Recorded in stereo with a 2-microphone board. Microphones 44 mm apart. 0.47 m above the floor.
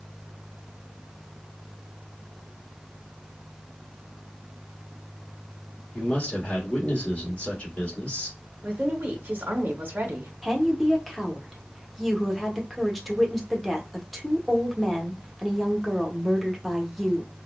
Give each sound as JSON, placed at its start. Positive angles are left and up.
{"t": 5.9, "sound": "a man speaking", "side_deg": 35, "distance_m": 1.6}
{"t": 8.6, "sound": "a woman speaking", "side_deg": -50, "distance_m": 1.1}
{"t": 10.4, "sound": "a woman speaking", "side_deg": 0, "distance_m": 0.9}